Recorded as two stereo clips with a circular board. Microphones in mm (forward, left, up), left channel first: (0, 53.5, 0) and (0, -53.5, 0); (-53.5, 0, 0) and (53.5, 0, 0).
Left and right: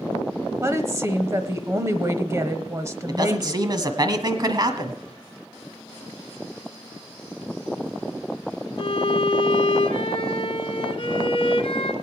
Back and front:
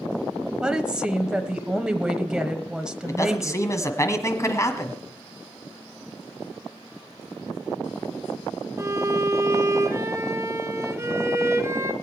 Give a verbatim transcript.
But it seemed that the only way to get it was to make it. It doesn't seem as if anything could happen.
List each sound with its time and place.
0.6 s a woman speaking: 75° right, 1.0 m
3.1 s a man speaking: 130° right, 1.6 m
8.8 s a violin: 60° left, 0.9 m